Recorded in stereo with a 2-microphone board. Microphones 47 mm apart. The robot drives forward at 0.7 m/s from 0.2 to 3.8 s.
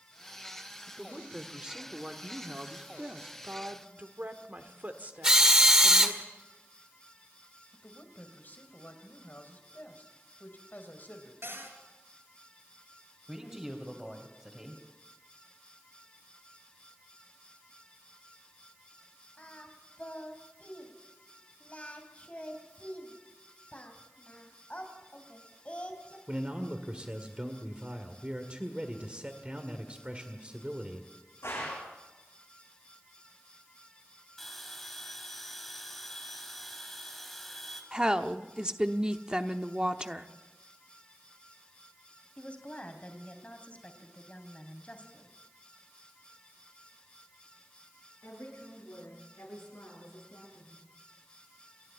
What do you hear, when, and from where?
0.9 s a man speaking: 15° right (ahead or behind), 1.9 m; by 3.3 s 20° right (ahead or behind), 1.3 m
3.4 s a woman speaking: 40° right (ahead or behind), 1.3 m
5.2 s a drill: 15° right (ahead or behind), 1.8 m
7.7 s a man speaking: 45° left (ahead or behind), 2.5 m
11.4 s a cupboard door: 65° right (ahead or behind), 4.5 m
13.3 s a man speaking: 15° right (ahead or behind), 2.5 m
19.4 s singing: 30° left (ahead or behind), 2.5 m
26.3 s a man speaking: 25° right (ahead or behind), 1.9 m
31.4 s a gunshot: 75° left (ahead or behind), 9.5 m
34.4 s a bell: 5° left (ahead or behind), 3 m
37.9 s a woman speaking: 20° right (ahead or behind), 0.8 m
42.4 s a woman speaking: 30° left (ahead or behind), 2.5 m
48.2 s a woman speaking: 80° left, 7.5 m